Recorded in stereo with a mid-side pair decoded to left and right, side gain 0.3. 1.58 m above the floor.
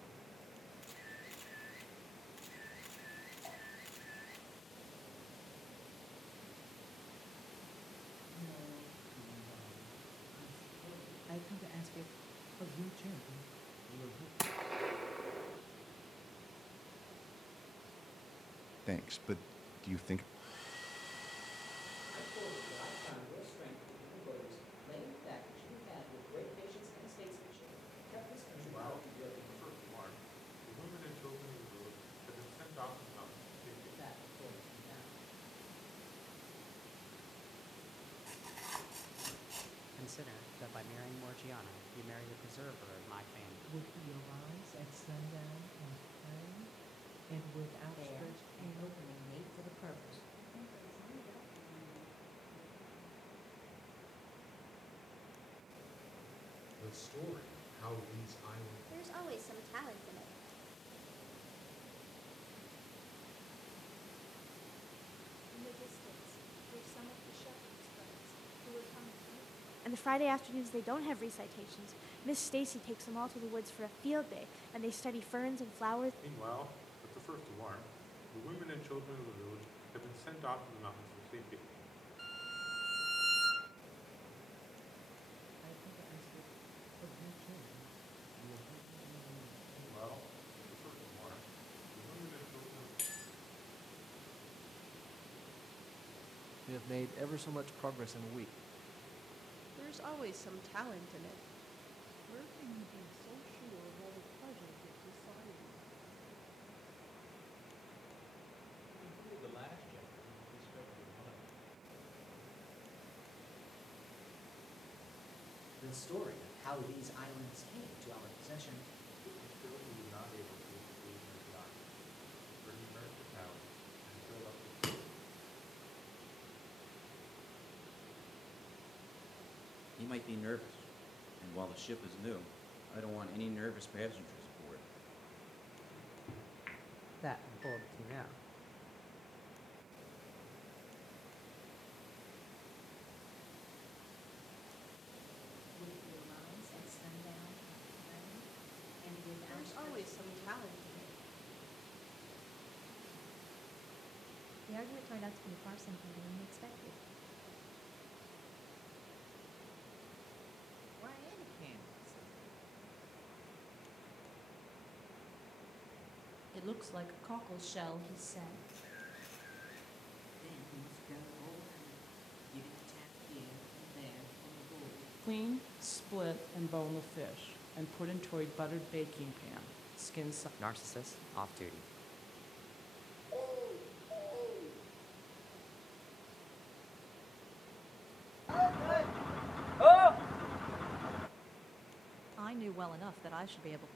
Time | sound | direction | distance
0.8 | a camera shutter | 10° left | 2.5 m
3.4 | dripping | 50° left | 3 m
8.3 | a man speaking | 55° left | 4 m
11.3 | a man speaking | 5° right | 1.6 m
14.4 | a gunshot | 15° right | 1.6 m
18.9 | a man speaking | 5° left | 0.5 m
20.3 | a hair dryer | 25° left | 5 m
22.1 | a man speaking | 65° left | 5.5 m
28.6 | a man speaking | 40° left | 3.5 m
34.0 | a man speaking | 55° left | 1.9 m
38.3 | tearing paper | 5° right | 2.5 m
40.0 | a man speaking | 15° right | 1.2 m
43.7 | a woman speaking | 55° right | 1.0 m
48.0 | a woman speaking | 60° left | 1.8 m
50.4 | a woman speaking | 60° left | 4.5 m
56.8 | a man speaking | 35° left | 5.5 m
58.9 | a woman speaking | 50° right | 1.9 m
65.5 | a woman speaking | straight ahead | 3 m
69.8 | a woman speaking | 10° left | 0.6 m
76.2 | a man speaking | 10° left | 3 m
82.2 | a violin | straight ahead | 3 m
85.6 | a man speaking | 65° right | 1.2 m
89.7 | a man speaking | 65° left | 4 m
93.0 | a bell | 50° left | 2.0 m
96.7 | a man speaking | 30° right | 0.7 m
99.8 | a woman speaking | 40° right | 0.9 m
102.3 | a woman speaking | 65° right | 1.1 m
108.9 | a man speaking | 60° left | 4 m
115.8 | a man speaking | 55° left | 3 m
119.4 | a man speaking | 30° left | 4 m
124.8 | breaking glass | 55° left | 3 m
130.0 | a man speaking | 30° left | 1.6 m
135.8 | a microwave | 60° left | 3.5 m
137.2 | a man speaking | 15° left | 0.7 m
145.7 | a woman speaking | 60° left | 3.5 m
149.5 | a woman speaking | 40° left | 2.5 m
154.7 | a woman speaking | 40° right | 1.3 m
161.0 | a man speaking | 60° right | 1.6 m
166.5 | a woman speaking | 15° right | 1.9 m
168.7 | a camera shutter | 70° left | 6 m
170.4 | a man speaking | 15° left | 4 m
175.2 | a woman speaking | 15° left | 1.1 m
180.6 | a man speaking | 15° left | 0.6 m
183.3 | a bird | 15° left | 2.5 m
188.5 | a shout | 15° left | 0.6 m
192.4 | a woman speaking | 35° right | 0.7 m